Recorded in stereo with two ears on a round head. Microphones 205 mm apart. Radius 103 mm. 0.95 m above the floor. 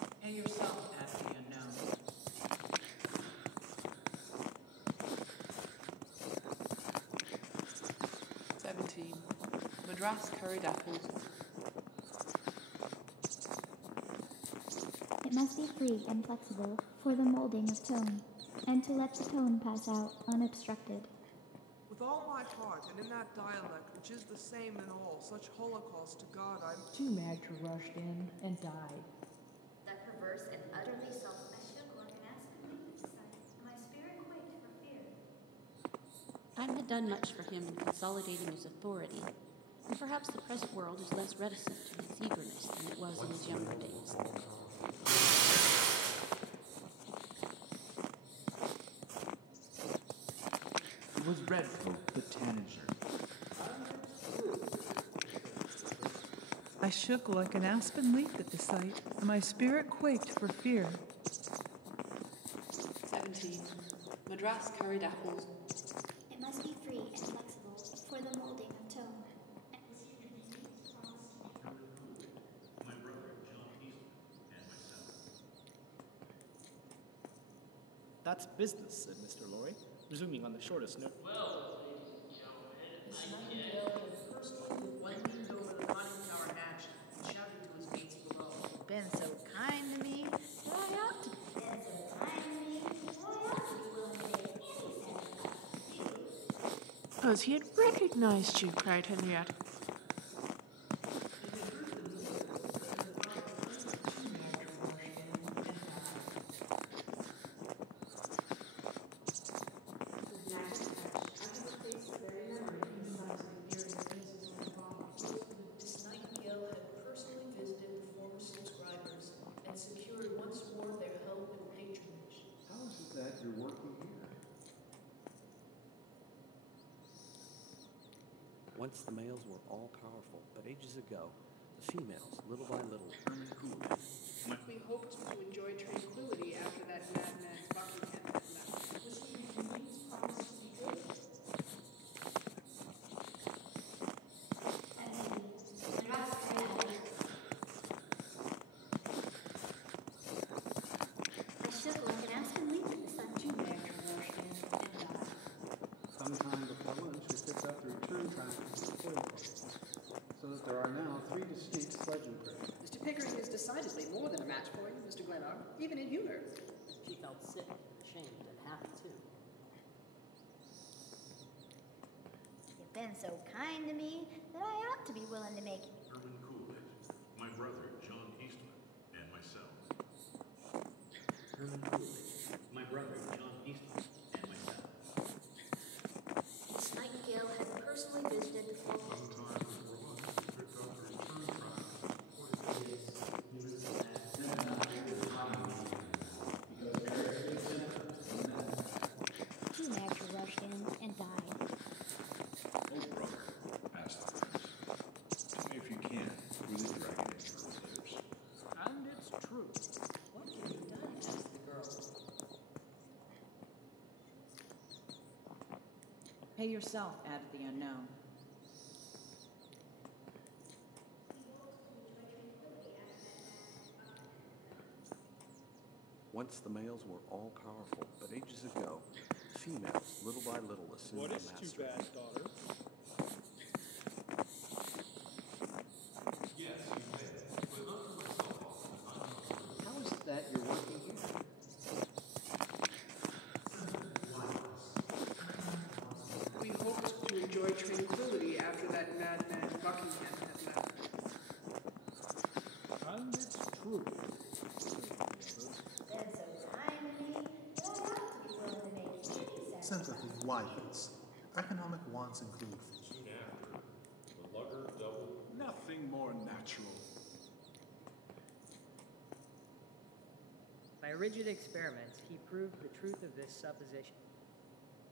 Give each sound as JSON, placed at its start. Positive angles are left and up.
{"t": 0.2, "sound": "a woman speaking", "side_deg": -85, "distance_m": 6.0}
{"t": 3.0, "sound": "tapping", "side_deg": -40, "distance_m": 2.0}
{"t": 8.6, "sound": "a woman speaking", "side_deg": 0, "distance_m": 1.4}
{"t": 15.2, "sound": "a woman speaking", "side_deg": 25, "distance_m": 0.6}
{"t": 21.9, "sound": "a woman speaking", "side_deg": -60, "distance_m": 1.4}
{"t": 26.9, "sound": "a woman speaking", "side_deg": 15, "distance_m": 0.9}
{"t": 29.8, "sound": "a woman speaking", "side_deg": -80, "distance_m": 4.0}
{"t": 31.5, "sound": "a woman speaking", "side_deg": 55, "distance_m": 5.5}
{"t": 36.6, "sound": "a woman speaking", "side_deg": -20, "distance_m": 1.1}
{"t": 43.1, "sound": "a man speaking", "side_deg": 65, "distance_m": 4.0}
{"t": 45.0, "sound": "breaking glass", "side_deg": -80, "distance_m": 5.0}
{"t": 51.2, "sound": "a man speaking", "side_deg": -60, "distance_m": 0.8}
{"t": 53.5, "sound": "a man speaking", "side_deg": -20, "distance_m": 3.0}
{"t": 56.8, "sound": "a woman speaking", "side_deg": -40, "distance_m": 0.6}
{"t": 63.1, "sound": "a woman speaking", "side_deg": 35, "distance_m": 2.0}
{"t": 66.3, "sound": "a woman speaking", "side_deg": -30, "distance_m": 3.0}
{"t": 69.9, "sound": "a woman speaking", "side_deg": 30, "distance_m": 9.5}
{"t": 71.6, "sound": "a man speaking", "side_deg": 60, "distance_m": 7.0}
{"t": 78.2, "sound": "a man speaking", "side_deg": -65, "distance_m": 1.0}
{"t": 81.2, "sound": "laughter", "side_deg": 85, "distance_m": 5.0}
{"t": 83.0, "sound": "a woman speaking", "side_deg": 25, "distance_m": 4.0}
{"t": 85.0, "sound": "a woman speaking", "side_deg": 70, "distance_m": 4.5}
{"t": 88.7, "sound": "a woman speaking", "side_deg": -60, "distance_m": 1.3}
{"t": 91.4, "sound": "a woman speaking", "side_deg": 85, "distance_m": 9.5}
{"t": 97.2, "sound": "a woman speaking", "side_deg": -65, "distance_m": 0.6}
{"t": 101.4, "sound": "a woman speaking", "side_deg": 55, "distance_m": 10.0}
{"t": 104.1, "sound": "a woman speaking", "side_deg": 80, "distance_m": 4.5}
{"t": 110.3, "sound": "a woman speaking", "side_deg": 20, "distance_m": 3.0}
{"t": 112.9, "sound": "a woman speaking", "side_deg": -55, "distance_m": 9.0}
{"t": 115.8, "sound": "a woman speaking", "side_deg": 45, "distance_m": 5.0}
{"t": 122.7, "sound": "a man speaking", "side_deg": 40, "distance_m": 1.9}
{"t": 128.8, "sound": "a man speaking", "side_deg": -30, "distance_m": 0.7}
{"t": 133.2, "sound": "a man speaking", "side_deg": 60, "distance_m": 1.9}
{"t": 134.7, "sound": "a woman speaking", "side_deg": 40, "distance_m": 3.0}
{"t": 139.0, "sound": "a woman speaking", "side_deg": 20, "distance_m": 5.5}
{"t": 144.9, "sound": "a woman speaking", "side_deg": -85, "distance_m": 8.5}
{"t": 151.6, "sound": "a woman speaking", "side_deg": -50, "distance_m": 2.5}
{"t": 153.4, "sound": "a woman speaking", "side_deg": 45, "distance_m": 2.5}
{"t": 156.2, "sound": "a man speaking", "side_deg": -25, "distance_m": 2.0}
{"t": 162.8, "sound": "a man speaking", "side_deg": 45, "distance_m": 2.5}
{"t": 167.0, "sound": "a man speaking", "side_deg": 15, "distance_m": 2.5}
{"t": 172.8, "sound": "a woman speaking", "side_deg": -5, "distance_m": 1.4}
{"t": 176.1, "sound": "a man speaking", "side_deg": 80, "distance_m": 3.5}
{"t": 181.6, "sound": "a man speaking", "side_deg": -50, "distance_m": 2.5}
{"t": 186.7, "sound": "a woman speaking", "side_deg": -65, "distance_m": 3.5}
{"t": 189.1, "sound": "a man speaking", "side_deg": -75, "distance_m": 5.0}
{"t": 192.7, "sound": "a man speaking", "side_deg": 60, "distance_m": 7.0}
{"t": 194.4, "sound": "a man speaking", "side_deg": 70, "distance_m": 10.0}
{"t": 199.7, "sound": "a woman speaking", "side_deg": 30, "distance_m": 0.8}
{"t": 202.9, "sound": "a man speaking", "side_deg": 45, "distance_m": 2.0}
{"t": 208.8, "sound": "a man speaking", "side_deg": 75, "distance_m": 1.3}
{"t": 210.3, "sound": "a woman speaking", "side_deg": 35, "distance_m": 4.0}
{"t": 216.6, "sound": "a woman speaking", "side_deg": -15, "distance_m": 1.2}
{"t": 221.3, "sound": "a woman speaking", "side_deg": 60, "distance_m": 7.5}
{"t": 226.3, "sound": "a man speaking", "side_deg": 5, "distance_m": 0.9}
{"t": 231.1, "sound": "a woman speaking", "side_deg": 30, "distance_m": 0.8}
{"t": 236.5, "sound": "a man speaking", "side_deg": -20, "distance_m": 7.0}
{"t": 239.8, "sound": "a man speaking", "side_deg": 25, "distance_m": 2.0}
{"t": 243.7, "sound": "a man speaking", "side_deg": 60, "distance_m": 9.5}
{"t": 246.6, "sound": "a woman speaking", "side_deg": 50, "distance_m": 3.0}
{"t": 253.0, "sound": "a man speaking", "side_deg": -25, "distance_m": 1.1}
{"t": 255.9, "sound": "a woman speaking", "side_deg": -10, "distance_m": 5.5}
{"t": 259.8, "sound": "a man speaking", "side_deg": 15, "distance_m": 1.7}
{"t": 263.0, "sound": "a man speaking", "side_deg": 35, "distance_m": 4.0}
{"t": 265.5, "sound": "a man speaking", "side_deg": 65, "distance_m": 1.8}
{"t": 271.0, "sound": "a man speaking", "side_deg": -55, "distance_m": 0.6}